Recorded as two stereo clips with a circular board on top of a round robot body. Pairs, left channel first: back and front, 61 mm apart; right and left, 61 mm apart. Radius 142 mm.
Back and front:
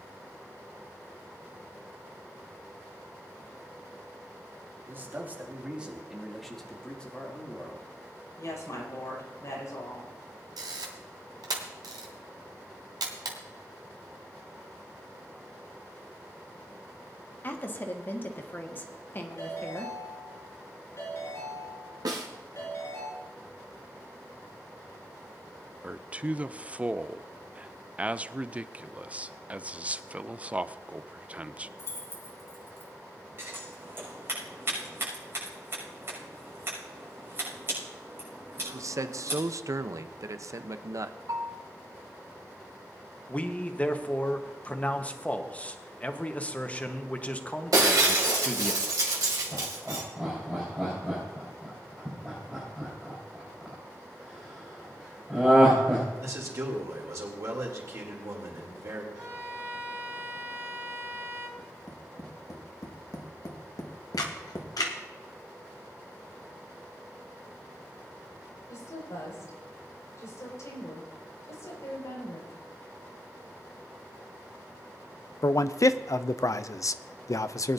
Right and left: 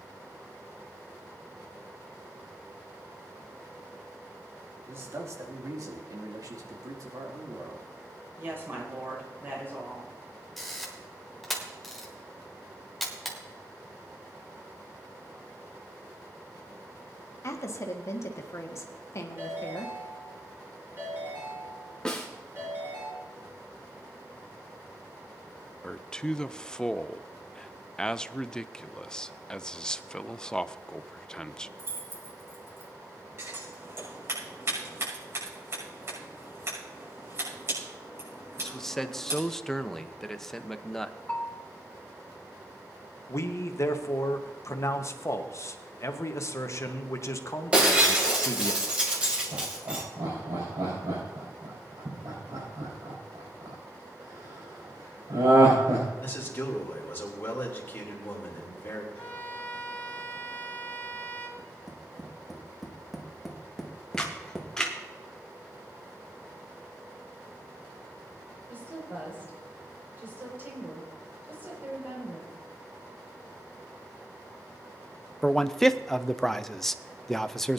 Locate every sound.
4.9 s a man speaking: 50° left, 3 m; by 7.8 s 125° left, 3 m
8.4 s a woman speaking: 145° left, 5.5 m
10.6 s a camera shutter: straight ahead, 1.1 m
17.4 s a woman speaking: 125° right, 1.5 m
19.4 s a ringtone: 145° left, 7 m
22.1 s a snare drum: 10° right, 0.9 m
25.8 s a man speaking: 30° right, 0.6 m
31.8 s keys jangling: 135° left, 2.5 m
33.4 s scissors: 50° left, 6.5 m
38.6 s a man speaking: 5° right, 0.9 m
41.3 s a bell: 20° right, 1.9 m
43.3 s a man speaking: 120° right, 1.2 m
47.7 s breaking glass: 20° left, 2.5 m
49.5 s laughter: 90° left, 4.5 m
56.2 s a man speaking: 35° right, 3 m
59.1 s a violin: 25° right, 3.5 m
61.6 s tapping: straight behind, 1.7 m
64.2 s a camera shutter: 170° right, 1.1 m
68.7 s a woman speaking: 145° left, 5 m
75.4 s a man speaking: 175° right, 0.6 m